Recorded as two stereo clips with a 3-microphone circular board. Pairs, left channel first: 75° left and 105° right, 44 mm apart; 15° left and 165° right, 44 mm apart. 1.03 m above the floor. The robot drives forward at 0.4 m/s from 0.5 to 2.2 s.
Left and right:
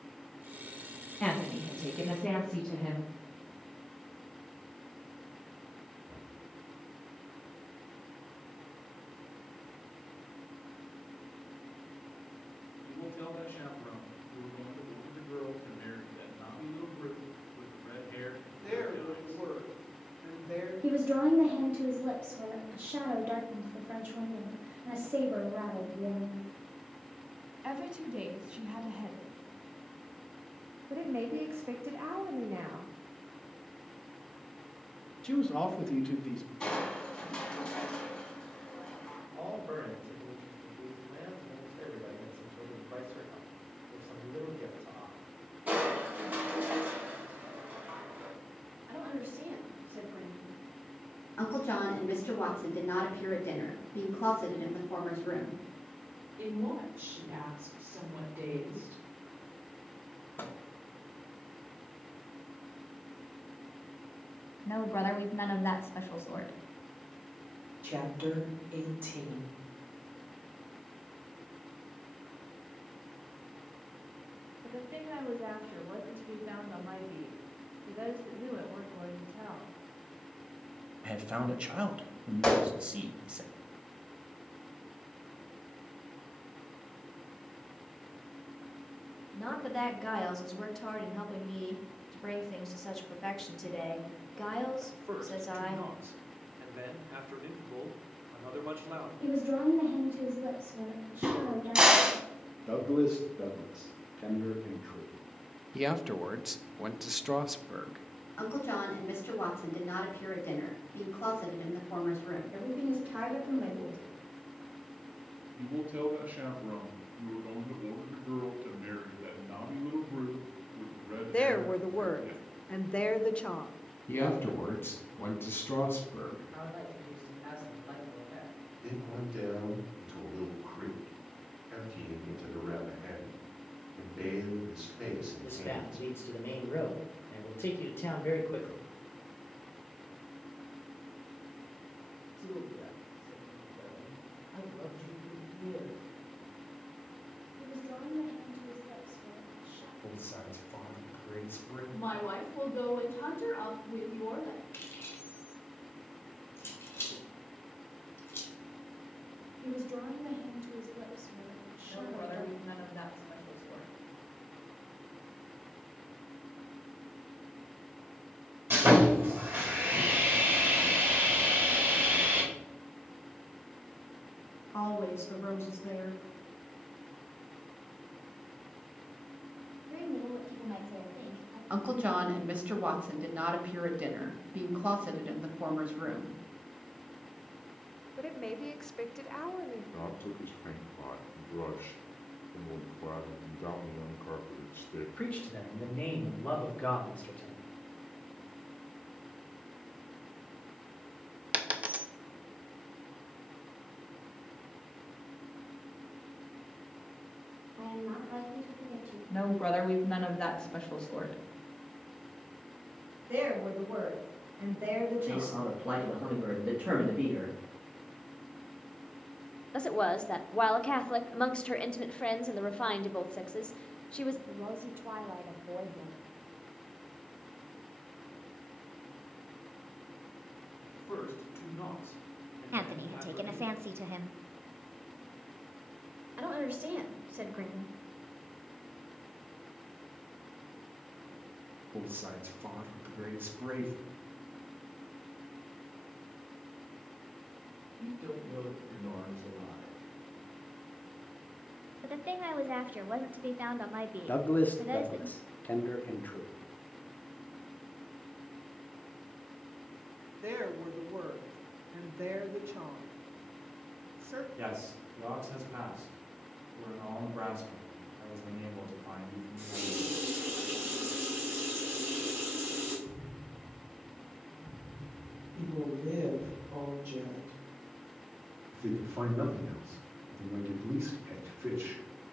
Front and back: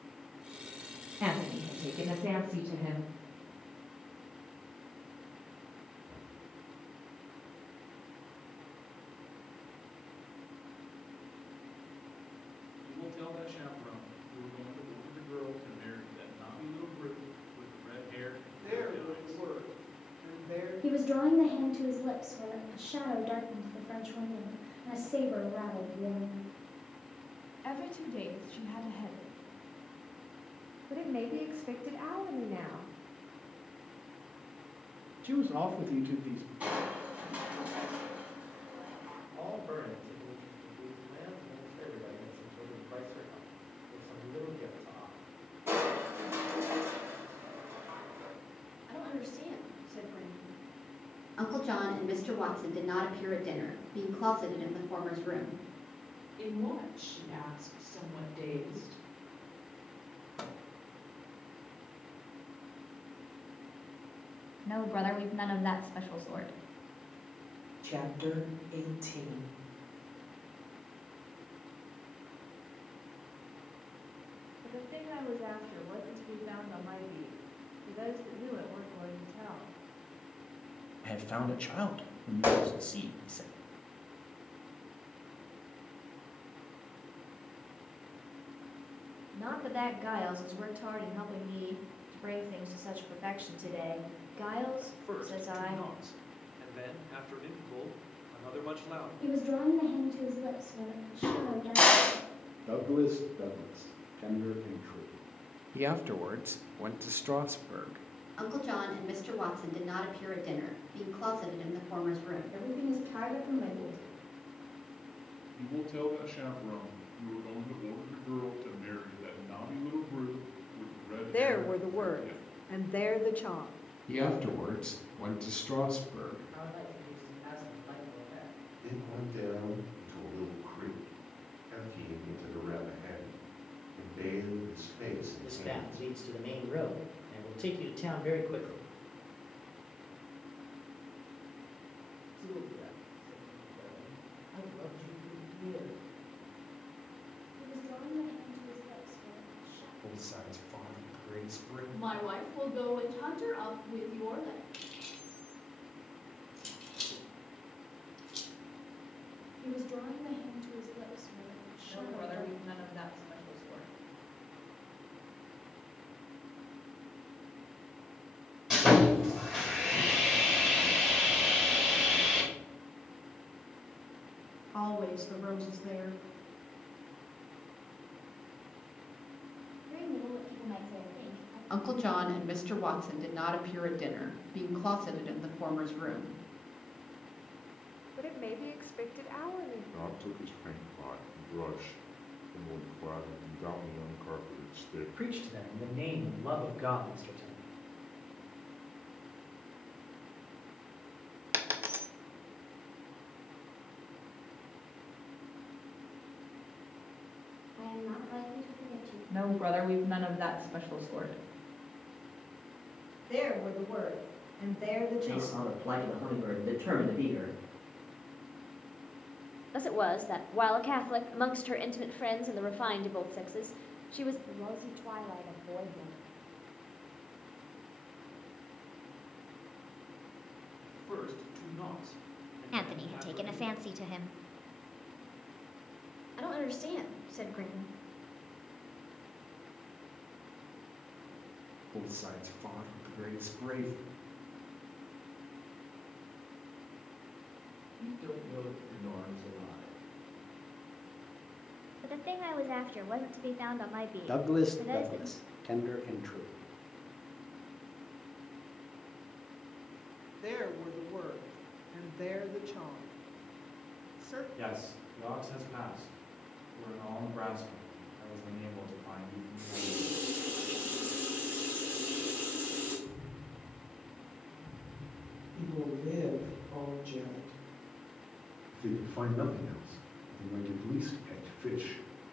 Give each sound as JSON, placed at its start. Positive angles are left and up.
{"t": 1.2, "sound": "a woman speaking", "azimuth_deg": 145, "distance_m": 0.8}
{"t": 6.1, "sound": "a cupboard door", "azimuth_deg": -115, "distance_m": 3.5}
{"t": 12.8, "sound": "a man speaking", "azimuth_deg": 115, "distance_m": 1.9}
{"t": 18.6, "sound": "a woman speaking", "azimuth_deg": 170, "distance_m": 2.0}
{"t": 20.8, "sound": "a woman speaking", "azimuth_deg": -90, "distance_m": 0.9}
{"t": 27.6, "sound": "a woman speaking", "azimuth_deg": -45, "distance_m": 1.1}
{"t": 30.9, "sound": "a woman speaking", "azimuth_deg": -120, "distance_m": 0.7}
{"t": 35.2, "sound": "a man speaking", "azimuth_deg": 150, "distance_m": 1.0}
{"t": 36.6, "sound": "crushing", "azimuth_deg": 145, "distance_m": 1.5}
{"t": 39.3, "sound": "a man speaking", "azimuth_deg": -140, "distance_m": 2.5}
{"t": 45.7, "sound": "crushing", "azimuth_deg": -150, "distance_m": 1.6}
{"t": 48.9, "sound": "a woman speaking", "azimuth_deg": -80, "distance_m": 3.5}
{"t": 51.4, "sound": "a woman speaking", "azimuth_deg": 90, "distance_m": 1.6}
{"t": 56.4, "sound": "a woman speaking", "azimuth_deg": -95, "distance_m": 3.0}
{"t": 60.4, "sound": "a microwave", "azimuth_deg": 110, "distance_m": 0.9}
{"t": 64.7, "sound": "a woman speaking", "azimuth_deg": 70, "distance_m": 1.1}
{"t": 67.8, "sound": "a woman speaking", "azimuth_deg": -145, "distance_m": 2.5}
{"t": 74.6, "sound": "a woman speaking", "azimuth_deg": -145, "distance_m": 1.0}
{"t": 81.0, "sound": "a man speaking", "azimuth_deg": -50, "distance_m": 1.0}
{"t": 82.4, "sound": "a gunshot", "azimuth_deg": 155, "distance_m": 4.0}
{"t": 89.3, "sound": "a woman speaking", "azimuth_deg": 160, "distance_m": 1.0}
{"t": 94.8, "sound": "a man speaking", "azimuth_deg": -90, "distance_m": 1.1}
{"t": 99.2, "sound": "a woman speaking", "azimuth_deg": -90, "distance_m": 2.5}
{"t": 101.2, "sound": "a crack", "azimuth_deg": -45, "distance_m": 1.2}
{"t": 102.7, "sound": "a man speaking", "azimuth_deg": 175, "distance_m": 1.2}
{"t": 105.7, "sound": "a man speaking", "azimuth_deg": 170, "distance_m": 0.5}
{"t": 108.4, "sound": "a woman speaking", "azimuth_deg": 100, "distance_m": 2.5}
{"t": 112.5, "sound": "a woman speaking", "azimuth_deg": -155, "distance_m": 3.0}
{"t": 115.6, "sound": "a man speaking", "azimuth_deg": -65, "distance_m": 2.0}
{"t": 121.3, "sound": "a woman speaking", "azimuth_deg": 35, "distance_m": 0.6}
{"t": 124.1, "sound": "a man speaking", "azimuth_deg": 80, "distance_m": 1.5}
{"t": 126.5, "sound": "a man speaking", "azimuth_deg": -170, "distance_m": 3.5}
{"t": 128.8, "sound": "a man speaking", "azimuth_deg": -175, "distance_m": 3.0}
{"t": 135.4, "sound": "a man speaking", "azimuth_deg": 85, "distance_m": 0.9}
{"t": 142.4, "sound": "a man speaking", "azimuth_deg": 165, "distance_m": 1.5}
{"t": 147.6, "sound": "a woman speaking", "azimuth_deg": -150, "distance_m": 2.5}
{"t": 150.0, "sound": "a man speaking", "azimuth_deg": 110, "distance_m": 1.9}
{"t": 151.9, "sound": "a woman speaking", "azimuth_deg": 105, "distance_m": 1.5}
{"t": 154.7, "sound": "keys jangling", "azimuth_deg": 100, "distance_m": 1.6}
{"t": 159.6, "sound": "a woman speaking", "azimuth_deg": -90, "distance_m": 1.6}
{"t": 161.9, "sound": "a woman speaking", "azimuth_deg": 100, "distance_m": 1.7}
{"t": 168.7, "sound": "sawing", "azimuth_deg": -90, "distance_m": 3.0}
{"t": 174.7, "sound": "a woman speaking", "azimuth_deg": 80, "distance_m": 1.5}
{"t": 179.9, "sound": "a woman speaking", "azimuth_deg": -125, "distance_m": 2.5}
{"t": 181.7, "sound": "a woman speaking", "azimuth_deg": -60, "distance_m": 1.2}
{"t": 188.2, "sound": "a woman speaking", "azimuth_deg": 5, "distance_m": 0.6}
{"t": 189.9, "sound": "a man speaking", "azimuth_deg": 80, "distance_m": 0.6}
{"t": 195.2, "sound": "a man speaking", "azimuth_deg": 135, "distance_m": 2.0}
{"t": 201.5, "sound": "a dropped coin", "azimuth_deg": -150, "distance_m": 0.6}
{"t": 207.8, "sound": "a woman speaking", "azimuth_deg": -95, "distance_m": 2.5}
{"t": 209.3, "sound": "a woman speaking", "azimuth_deg": 145, "distance_m": 1.3}
{"t": 213.3, "sound": "a woman speaking", "azimuth_deg": -85, "distance_m": 3.5}
{"t": 215.3, "sound": "a man speaking", "azimuth_deg": -160, "distance_m": 1.7}
{"t": 219.7, "sound": "a woman speaking", "azimuth_deg": 35, "distance_m": 0.5}
{"t": 224.5, "sound": "a woman speaking", "azimuth_deg": -125, "distance_m": 0.8}
{"t": 230.8, "sound": "a man speaking", "azimuth_deg": 90, "distance_m": 2.0}
{"t": 232.7, "sound": "a woman speaking", "azimuth_deg": -90, "distance_m": 0.5}
{"t": 236.4, "sound": "a woman speaking", "azimuth_deg": -60, "distance_m": 1.0}
{"t": 241.9, "sound": "a man speaking", "azimuth_deg": -140, "distance_m": 1.3}
{"t": 248.0, "sound": "a man speaking", "azimuth_deg": -140, "distance_m": 3.5}
{"t": 252.0, "sound": "a woman speaking", "azimuth_deg": -145, "distance_m": 0.5}
{"t": 254.3, "sound": "a man speaking", "azimuth_deg": 100, "distance_m": 0.6}
{"t": 260.4, "sound": "a woman speaking", "azimuth_deg": -90, "distance_m": 0.7}
{"t": 264.6, "sound": "a man speaking", "azimuth_deg": -100, "distance_m": 2.5}
{"t": 269.6, "sound": "a running tap", "azimuth_deg": -125, "distance_m": 3.5}
{"t": 273.1, "sound": "an explosion", "azimuth_deg": -135, "distance_m": 0.7}
{"t": 275.6, "sound": "a woman speaking", "azimuth_deg": -130, "distance_m": 3.0}
{"t": 278.7, "sound": "a man speaking", "azimuth_deg": -110, "distance_m": 2.5}